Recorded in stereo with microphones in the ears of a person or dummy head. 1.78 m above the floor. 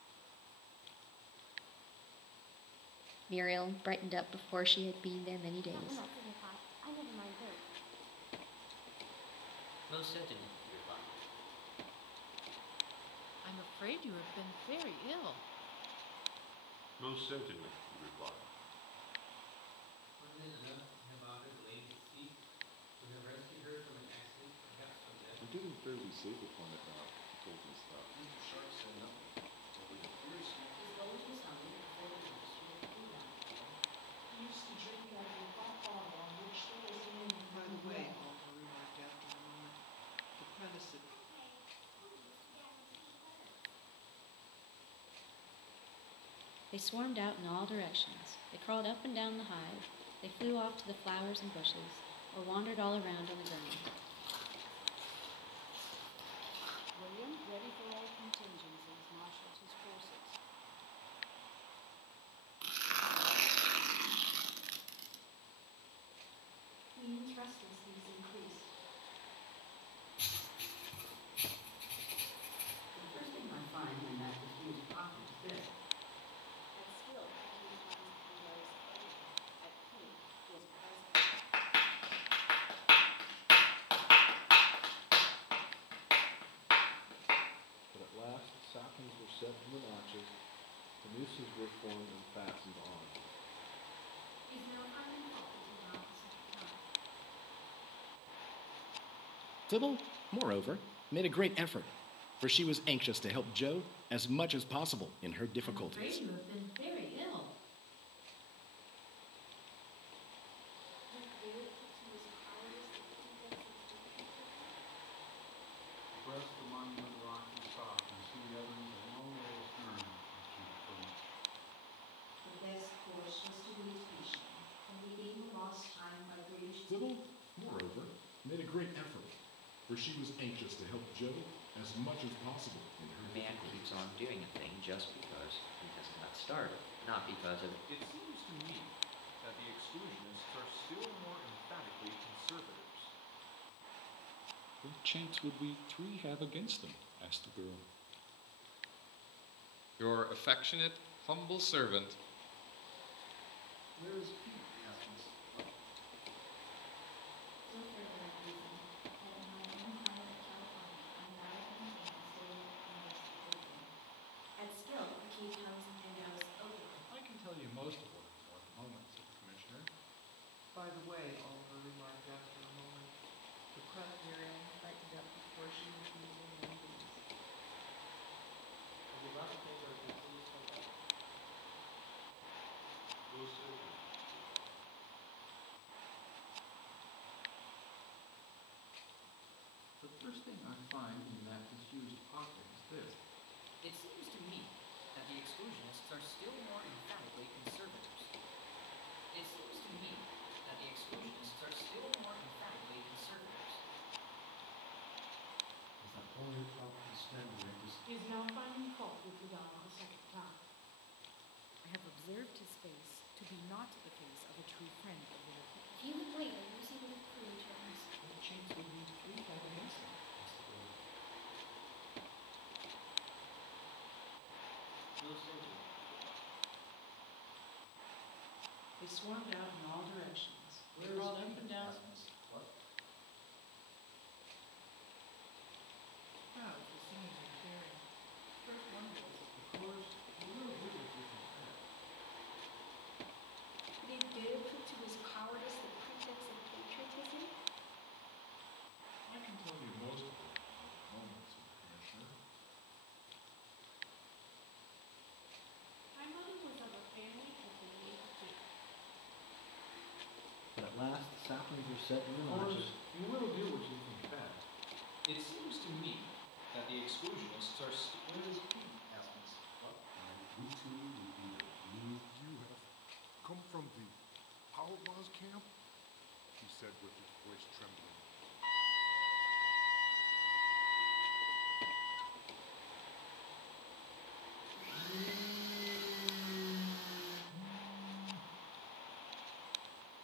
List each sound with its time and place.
3.3 s a woman speaking: 5° left (ahead or behind), 0.7 m
5.7 s a woman speaking: 25° right (ahead or behind), 0.7 m
9.9 s a man speaking: 65° left (ahead or behind), 2.0 m
13.4 s a woman speaking: 75° left (ahead or behind), 0.6 m
17.0 s a man speaking: 10° right (ahead or behind), 0.9 m
20.2 s a man speaking: 80° right, 3.5 m
25.4 s a man speaking: 25° right (ahead or behind), 1.1 m
28.1 s a man speaking: 75° left (ahead or behind), 3 m
30.8 s a woman speaking: 50° right (ahead or behind), 6.5 m
34.3 s a woman speaking: 30° right (ahead or behind), 5.5 m
37.5 s a woman speaking: 55° left (ahead or behind), 3 m
41.1 s a woman speaking: 55° right (ahead or behind), 7.5 m
46.7 s a woman speaking: 35° left (ahead or behind), 0.9 m
53.4 s footsteps: 55° left (ahead or behind), 4 m; by 56.8 s 35° right (ahead or behind), 3.5 m
56.9 s a woman speaking: 25° right (ahead or behind), 1.0 m
62.6 s tearing paper: 85° right, 0.9 m
67.0 s a woman speaking: 45° right (ahead or behind), 2 m
70.2 s writing: 25° left (ahead or behind), 1.6 m
72.9 s a man speaking: 10° right (ahead or behind), 5.5 m
76.8 s a woman speaking: 35° left (ahead or behind), 4 m
81.1 s a clap: 15° left (ahead or behind), 1.7 m
87.9 s a man speaking: 30° left (ahead or behind), 0.8 m
94.5 s a woman speaking: 75° right (ahead or behind), 6.5 m
99.7 s a man speaking: 5° left (ahead or behind), 0.5 m
105.6 s a woman speaking: 35° right (ahead or behind), 5.5 m
111.1 s a woman speaking: 20° right (ahead or behind), 5 m
116.1 s a man speaking: centre (ahead or behind), 2.5 m
122.4 s a woman speaking: 75° right (ahead or behind), 4 m
126.9 s a man speaking: 80° left, 1.7 m
133.2 s a man speaking: 40° left (ahead or behind), 1.1 m
137.9 s a man speaking: 15° right (ahead or behind), 1.3 m
144.8 s a man speaking: 30° right (ahead or behind), 0.7 m
150.0 s a man speaking: 55° left (ahead or behind), 0.7 m
154.0 s a man speaking: 90° right, 4.5 m
157.6 s a woman speaking: 55° right (ahead or behind), 6 m
164.6 s a woman speaking: 60° right (ahead or behind), 5.5 m
167.1 s a man speaking: 5° right (ahead or behind), 1.9 m
170.7 s a woman speaking: 20° right (ahead or behind), 2 m
174.2 s a woman speaking: 50° left (ahead or behind), 2.5 m
179.1 s a man speaking: 50° right (ahead or behind), 1.8 m
183.3 s a man speaking: 60° right (ahead or behind), 6.5 m
189.9 s a man speaking: 75° left (ahead or behind), 2.5 m
193.8 s a man speaking: 65° left (ahead or behind), 1.5 m
199.3 s a man speaking: 60° right (ahead or behind), 6.5 m
206.0 s a man speaking: 40° right (ahead or behind), 7.5 m
208.1 s a woman speaking: 35° right (ahead or behind), 2 m
211.8 s a woman speaking: 45° left (ahead or behind), 0.8 m
215.9 s a woman speaking: 20° right (ahead or behind), 3 m
218.2 s a man speaking: 45° left (ahead or behind), 2 m
225.2 s a man speaking: 40° left (ahead or behind), 3.5 m
229.0 s a woman speaking: 40° left (ahead or behind), 3.5 m
230.9 s a man speaking: 75° right (ahead or behind), 6 m
236.5 s a woman speaking: 40° right (ahead or behind), 1.6 m
239.5 s a man speaking: 70° right (ahead or behind), 7 m
244.0 s a woman speaking: 60° left (ahead or behind), 4 m
249.3 s a man speaking: 55° left (ahead or behind), 3.5 m
256.1 s a woman speaking: 50° right (ahead or behind), 1.3 m
260.8 s a man speaking: 85° left, 1.1 m
262.3 s a man speaking: 25° left (ahead or behind), 2.5 m
265.3 s a man speaking: 35° left (ahead or behind), 3.5 m
268.3 s a man speaking: 85° right, 3 m
270.1 s a man speaking: 65° right (ahead or behind), 2 m
272.3 s a man speaking: 65° left (ahead or behind), 0.8 m
278.6 s a trumpet: 70° left (ahead or behind), 1.4 m
284.7 s a blender: 15° right (ahead or behind), 5.5 m
287.5 s a phone buzzing: 65° left (ahead or behind), 1.3 m